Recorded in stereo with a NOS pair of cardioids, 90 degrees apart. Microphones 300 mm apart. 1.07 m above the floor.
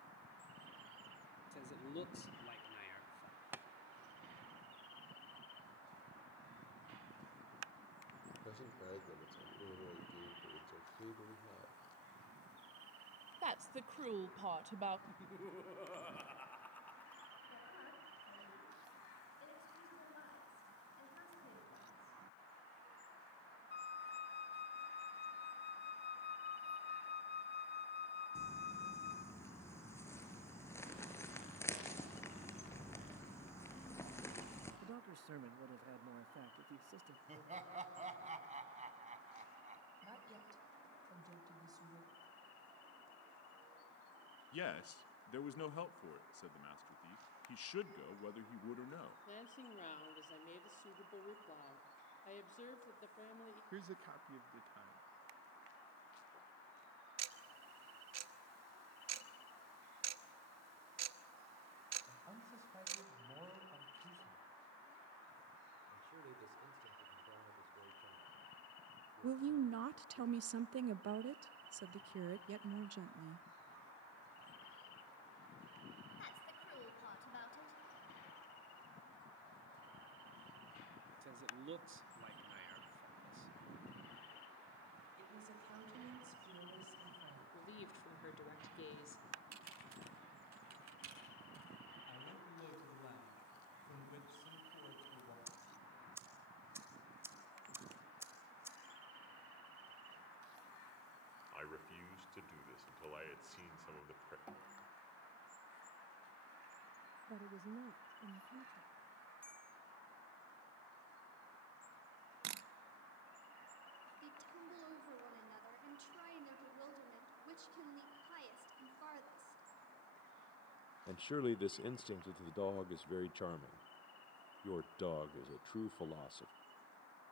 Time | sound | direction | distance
1.5 | a man speaking | 35° left | 2.5 m
3.5 | tapping | 10° right | 0.5 m
8.4 | a man speaking | 20° left | 4.5 m
13.4 | a woman speaking | 25° right | 1.3 m
15.1 | laughter | 5° left | 1.8 m
17.5 | a woman speaking | 45° left | 7.5 m
23.7 | a flute | 35° left | 3 m
28.4 | crumpling | 10° left | 6.5 m
34.8 | a man speaking | 55° right | 1.5 m
37.3 | laughter | 25° right | 6.5 m
40.0 | a woman speaking | 15° right | 6.5 m
44.5 | a man speaking | 50° left | 1.4 m
49.3 | a woman speaking | 25° left | 3.5 m
53.7 | a man speaking | 45° right | 1.0 m
57.2 | ticking | 60° right | 1.7 m
62.1 | a man speaking | 10° right | 6.5 m
65.9 | a man speaking | 60° right | 3.5 m
69.2 | a woman speaking | 55° right | 1.0 m
76.2 | a woman speaking | 40° left | 5.5 m
81.2 | a man speaking | 40° right | 1.7 m
85.2 | a woman speaking | 70° right | 8 m
87.5 | a woman speaking | 45° left | 4 m
89.5 | typing on a keyboard | 60° right | 10 m
92.1 | a man speaking | 65° left | 7.5 m
95.5 | ticking | 10° right | 4.5 m
101.5 | a man speaking | straight ahead | 5 m
104.5 | dripping | 5° right | 3.5 m
107.3 | a woman speaking | 35° right | 1.0 m
109.4 | a bell | 35° left | 4.5 m
112.4 | a camera shutter | 60° right | 0.8 m
114.2 | a woman speaking | 70° right | 4 m
121.1 | a man speaking | 15° left | 0.6 m